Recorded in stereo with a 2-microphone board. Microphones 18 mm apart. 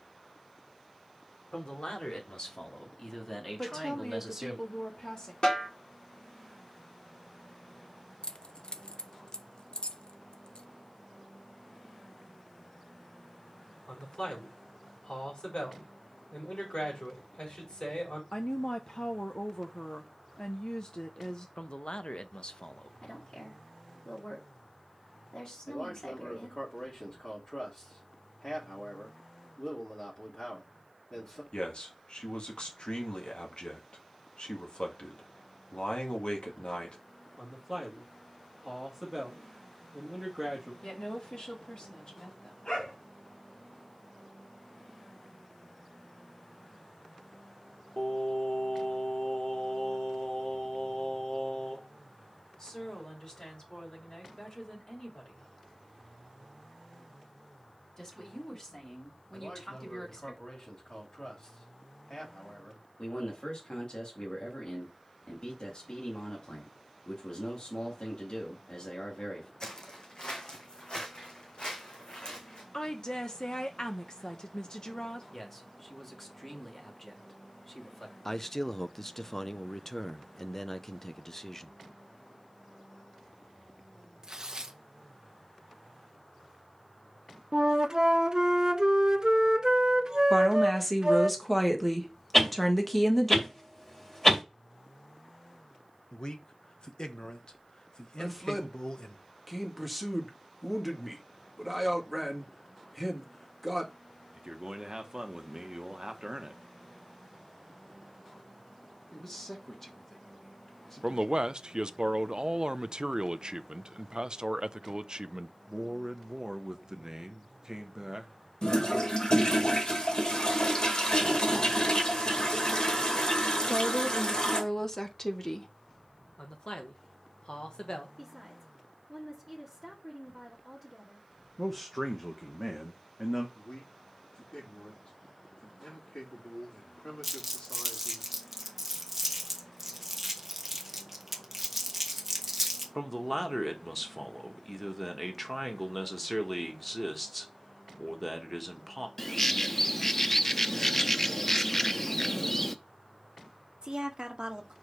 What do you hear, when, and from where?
1.5 s a man speaking: 70° left (ahead or behind), 3 m; by 4.6 s 20° right (ahead or behind), 2 m
3.6 s a woman speaking: 40° left (ahead or behind), 2 m
5.4 s a snare drum: 60° left (ahead or behind), 3.5 m
8.2 s keys jangling: 65° left (ahead or behind), 0.5 m
13.9 s a man speaking: 65° left (ahead or behind), 4 m
18.3 s a woman speaking: 55° left (ahead or behind), 0.6 m
21.6 s a man speaking: 75° left (ahead or behind), 0.7 m
23.0 s a woman speaking: 60° left (ahead or behind), 2.5 m
25.7 s a man speaking: 40° left (ahead or behind), 2.5 m
31.5 s a man speaking: 80° left, 1.7 m
37.4 s a man speaking: 10° right (ahead or behind), 1.5 m
40.8 s a woman speaking: 65° left (ahead or behind), 3 m
42.6 s a dog barking: 65° left (ahead or behind), 4 m
48.0 s singing: 80° left, 1.5 m
52.6 s a woman speaking: 45° left (ahead or behind), 3 m
58.0 s a woman speaking: 30° left (ahead or behind), 3 m
59.3 s a man speaking: 40° left (ahead or behind), 3 m
63.0 s a man speaking: 60° left (ahead or behind), 2 m
69.6 s footsteps: 45° left (ahead or behind), 2.5 m; by 72.6 s 70° left (ahead or behind), 3.5 m
72.7 s a woman speaking: 50° left (ahead or behind), 0.8 m
75.3 s a man speaking: 15° left (ahead or behind), 1.6 m
78.2 s a man speaking: 25° left (ahead or behind), 0.5 m
84.2 s tearing paper: 40° right (ahead or behind), 0.9 m
87.5 s a flute: 45° right (ahead or behind), 0.6 m
90.3 s a woman speaking: 5° left (ahead or behind), 1.5 m
92.3 s a whoosh: 15° left (ahead or behind), 2.5 m
96.1 s a man speaking: 55° left (ahead or behind), 1.0 m
98.2 s a man speaking: centre (ahead or behind), 1.8 m
104.3 s a man speaking: 40° right (ahead or behind), 1.2 m
109.1 s a man speaking: 25° left (ahead or behind), 1.3 m
111.0 s a man speaking: 50° right (ahead or behind), 0.5 m
115.7 s a man speaking: 35° right (ahead or behind), 1.0 m
118.6 s a toilet flushing: 55° left (ahead or behind), 1.8 m
123.6 s a woman speaking: 30° left (ahead or behind), 1.0 m
126.4 s a man speaking: 60° left (ahead or behind), 1.3 m
128.2 s a woman speaking: 5° left (ahead or behind), 2.0 m
131.6 s a man speaking: 10° left (ahead or behind), 0.8 m
133.6 s a man speaking: 75° left (ahead or behind), 3 m
137.2 s crumpling: 10° right (ahead or behind), 1.3 m
142.9 s a man speaking: 5° left (ahead or behind), 1.3 m
149.2 s a bird: 15° left (ahead or behind), 0.6 m
153.8 s a woman speaking: 60° right (ahead or behind), 1.4 m